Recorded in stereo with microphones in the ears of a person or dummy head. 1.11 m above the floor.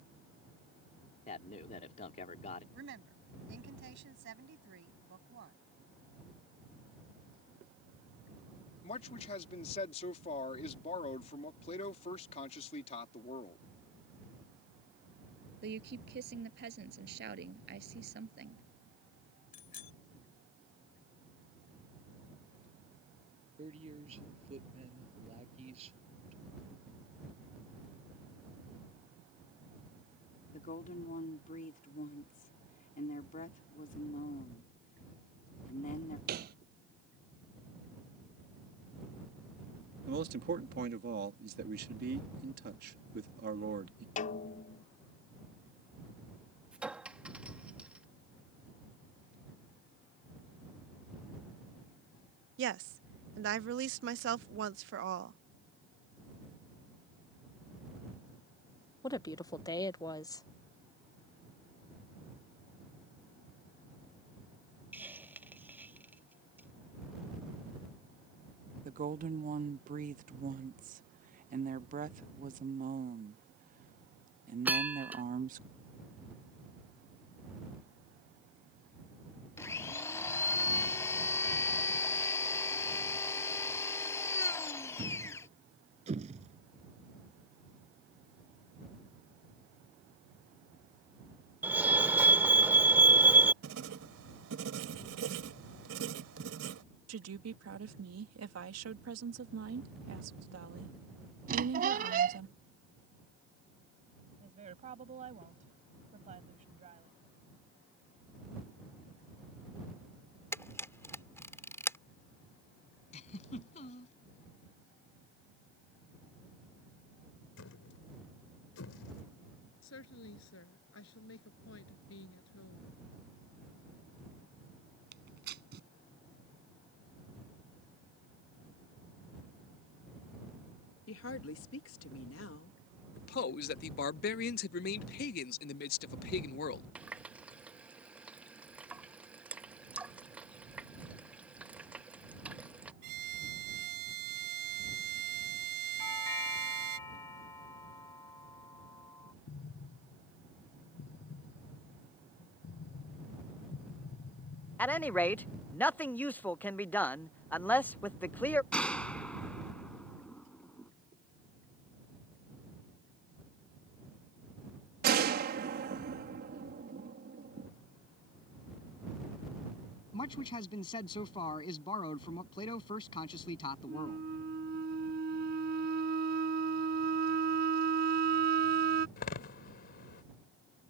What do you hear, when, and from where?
1.3 s a man speaking: 35° left (ahead or behind)
2.7 s a woman speaking: 55° right (ahead or behind)
8.8 s a man speaking: 30° left (ahead or behind)
15.6 s a woman speaking: 65° right (ahead or behind)
19.5 s a bicycle bell: 45° left (ahead or behind)
23.6 s a man speaking: 40° right (ahead or behind)
30.5 s a woman speaking: 50° left (ahead or behind)
36.3 s a thud: 60° right (ahead or behind)
40.1 s a man speaking: 60° right (ahead or behind)
44.2 s a snare drum: 45° left (ahead or behind)
46.7 s a clink: 5° right (ahead or behind)
52.6 s a woman speaking: 70° right (ahead or behind)
59.0 s a woman speaking: 25° left (ahead or behind)
64.9 s a hiss: 5° right (ahead or behind)
68.8 s a woman speaking: 30° right (ahead or behind)
74.7 s a bell: 5° right (ahead or behind)
79.6 s a blender: 10° left (ahead or behind)
85.0 s a thud: 45° right (ahead or behind)
91.6 s a fire alarm: 15° right (ahead or behind)
93.6 s writing: 85° right
97.1 s a woman speaking: 75° right (ahead or behind)
101.5 s a squeak: 55° right (ahead or behind)
104.4 s a woman speaking: 35° right (ahead or behind)
110.5 s a camera shutter: 20° left (ahead or behind)
113.1 s a giggle: 35° left (ahead or behind)
117.6 s a thud: 75° left (ahead or behind)
119.8 s a woman speaking: 80° left
125.1 s tearing paper: 65° right (ahead or behind)
131.1 s a woman speaking: 75° left (ahead or behind)
133.2 s a man speaking: 50° left (ahead or behind)
136.9 s a running tap: 5° right (ahead or behind)
143.0 s a violin: 45° right (ahead or behind)
146.0 s a doorbell: 15° left (ahead or behind)
149.5 s an explosion: 65° left (ahead or behind)
154.8 s a man speaking: 15° left (ahead or behind)
158.7 s a gunshot: 10° left (ahead or behind)
165.0 s a gunshot: 40° right (ahead or behind)
170.1 s a man speaking: 25° left (ahead or behind)
173.9 s a flute: 60° right (ahead or behind)
179.2 s a door slam: 55° left (ahead or behind)